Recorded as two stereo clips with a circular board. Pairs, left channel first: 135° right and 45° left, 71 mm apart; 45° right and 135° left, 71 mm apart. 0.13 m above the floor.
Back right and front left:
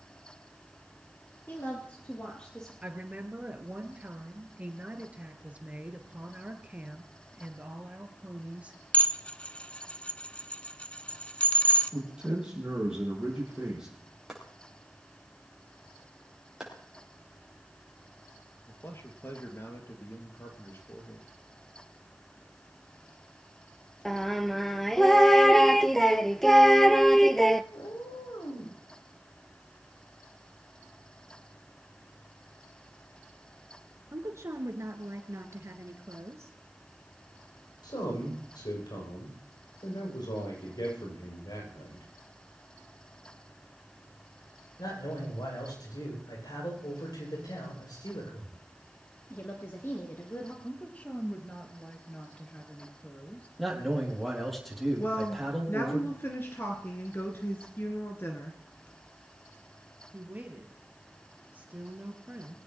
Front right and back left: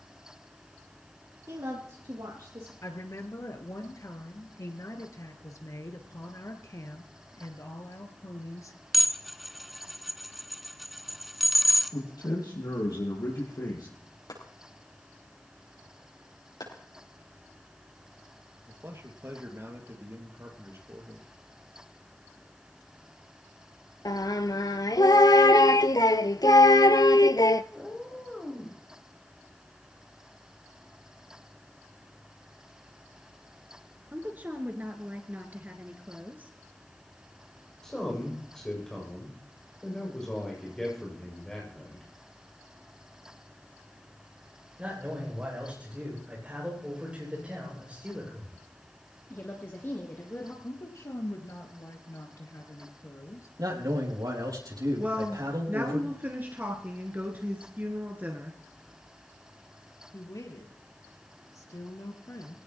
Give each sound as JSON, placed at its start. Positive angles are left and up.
{"t": 1.5, "sound": "a woman speaking", "azimuth_deg": 170, "distance_m": 3.5}
{"t": 2.8, "sound": "a woman speaking", "azimuth_deg": -20, "distance_m": 1.9}
{"t": 8.9, "sound": "dishes clattering", "azimuth_deg": -140, "distance_m": 0.7}
{"t": 11.9, "sound": "a man speaking", "azimuth_deg": -30, "distance_m": 4.0}
{"t": 14.3, "sound": "chopping", "azimuth_deg": -35, "distance_m": 6.0}
{"t": 18.7, "sound": "a man speaking", "azimuth_deg": 180, "distance_m": 3.5}
{"t": 24.1, "sound": "singing", "azimuth_deg": -50, "distance_m": 0.7}
{"t": 27.7, "sound": "a cat meowing", "azimuth_deg": -140, "distance_m": 5.0}
{"t": 34.1, "sound": "a woman speaking", "azimuth_deg": 80, "distance_m": 2.5}
{"t": 37.8, "sound": "a man speaking", "azimuth_deg": -125, "distance_m": 8.5}
{"t": 44.8, "sound": "a man speaking", "azimuth_deg": -155, "distance_m": 9.5}
{"t": 49.3, "sound": "a woman speaking", "azimuth_deg": -90, "distance_m": 2.0}
{"t": 50.6, "sound": "a woman speaking", "azimuth_deg": -65, "distance_m": 3.0}
{"t": 53.6, "sound": "a man speaking", "azimuth_deg": 140, "distance_m": 4.0}
{"t": 55.0, "sound": "a woman speaking", "azimuth_deg": -175, "distance_m": 2.0}
{"t": 60.1, "sound": "a woman speaking", "azimuth_deg": -20, "distance_m": 3.5}